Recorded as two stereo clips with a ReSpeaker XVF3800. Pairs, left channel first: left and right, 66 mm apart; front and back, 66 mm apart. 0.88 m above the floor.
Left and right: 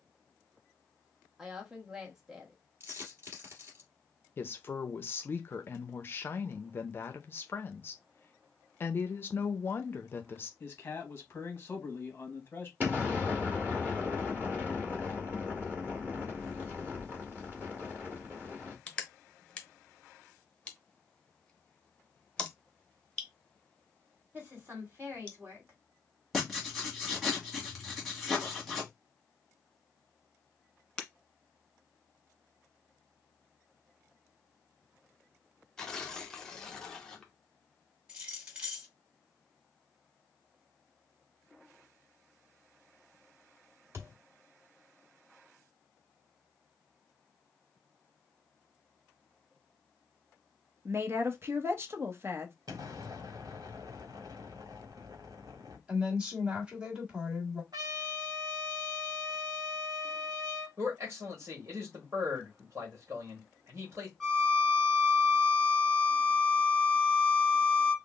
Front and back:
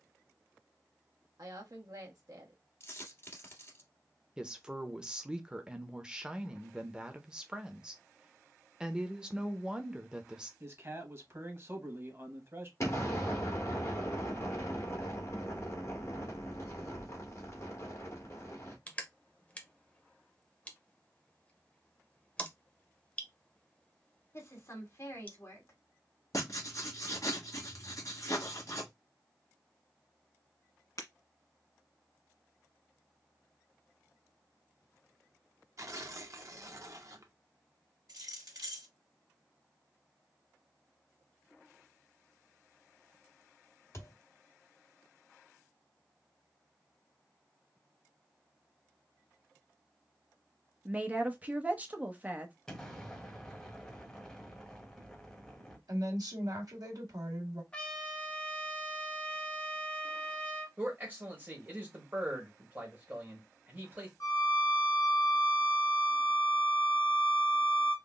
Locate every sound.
1.4 s a woman speaking: 170° right, 1.0 m
2.8 s a dropped coin: 45° right, 1.6 m
4.4 s a woman speaking: 110° left, 0.6 m
10.6 s a man speaking: 145° left, 1.2 m
12.8 s an explosion: 35° right, 1.8 m
18.9 s crushing: 40° left, 0.8 m
24.3 s a woman speaking: 35° right, 1.9 m
26.3 s writing: 5° right, 1.6 m
31.0 s breaking glass: 10° left, 1.2 m
35.8 s tearing paper: 170° left, 0.8 m
38.1 s keys jangling: 165° right, 1.5 m
43.9 s a thud: 45° right, 1.5 m
50.9 s a woman speaking: 120° right, 0.8 m
52.7 s an explosion: 80° right, 1.2 m
55.9 s a woman speaking: 165° right, 1.7 m
57.7 s a trumpet: 75° right, 0.9 m
60.8 s a man speaking: 125° right, 1.3 m
64.2 s a violin: 5° left, 1.4 m